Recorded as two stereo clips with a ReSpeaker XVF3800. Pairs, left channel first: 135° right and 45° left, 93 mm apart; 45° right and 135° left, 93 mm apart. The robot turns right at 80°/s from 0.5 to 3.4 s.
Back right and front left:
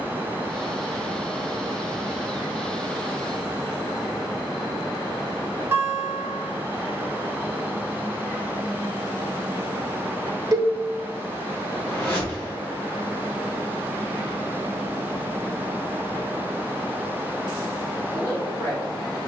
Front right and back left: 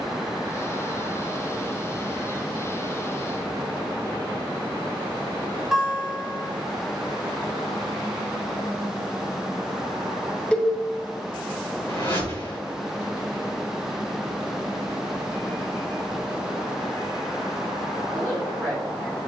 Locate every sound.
5.7 s a guitar: 60° left, 0.8 m
10.5 s a cowbell: 25° left, 0.5 m
11.9 s a whoosh: 65° right, 1.9 m
18.1 s a woman speaking: 105° right, 1.5 m